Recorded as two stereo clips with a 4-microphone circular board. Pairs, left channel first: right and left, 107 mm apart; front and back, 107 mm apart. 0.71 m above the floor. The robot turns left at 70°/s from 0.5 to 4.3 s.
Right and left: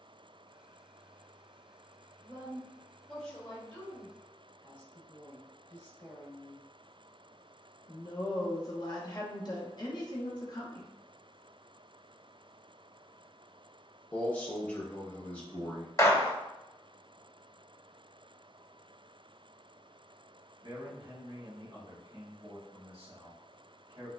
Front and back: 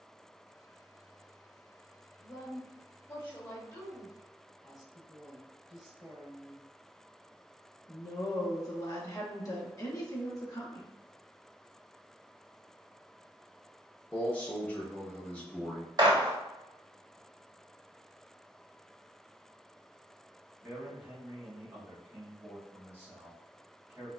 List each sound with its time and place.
2.2 s a woman speaking: 60° left, 1.0 m; by 6.6 s 85° right, 1.0 m
7.9 s a woman speaking: 50° right, 1.0 m
14.1 s a man speaking: 45° right, 0.8 m
16.0 s a gunshot: 145° right, 0.8 m
20.6 s a man speaking: 115° left, 1.3 m